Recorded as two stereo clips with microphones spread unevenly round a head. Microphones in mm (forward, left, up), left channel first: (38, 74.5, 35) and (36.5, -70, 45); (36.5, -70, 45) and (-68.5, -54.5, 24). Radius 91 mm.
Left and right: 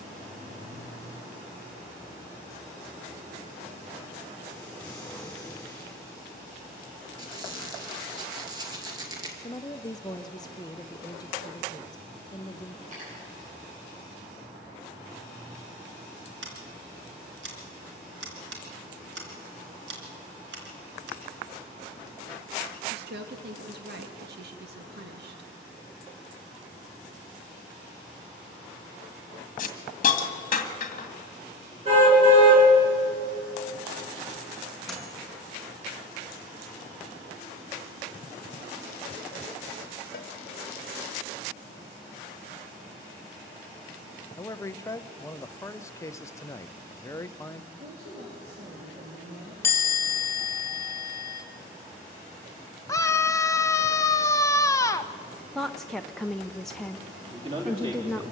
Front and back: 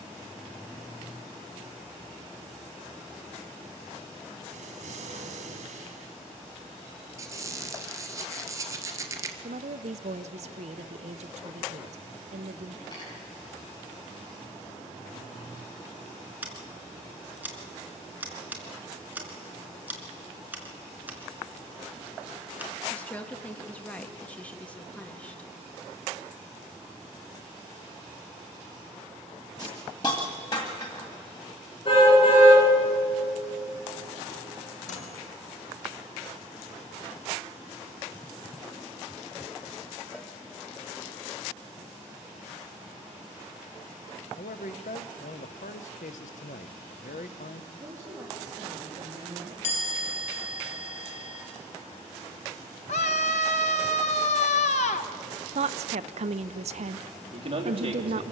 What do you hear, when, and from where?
4.5 s an explosion: 175° left, 2 m
7.2 s a squeak: 135° right, 1.8 m
9.4 s a woman speaking: 155° left, 0.7 m
12.8 s cutlery clinking: 55° right, 10 m
16.4 s scissors: 110° right, 3.5 m
22.9 s a woman speaking: 85° right, 2 m
29.6 s a hiss: 55° left, 1.9 m
31.9 s a car horn: 45° right, 9.5 m
34.9 s a microwave: straight ahead, 2.5 m
40.1 s a cowbell: 75° left, 1.2 m
44.4 s a man speaking: 20° left, 0.8 m
47.8 s a woman speaking: 130° right, 3 m
49.6 s a chime: 15° left, 3 m
52.9 s a scream: 20° left, 1.2 m
55.5 s a woman speaking: straight behind, 0.6 m
57.3 s a man speaking: 150° right, 3.5 m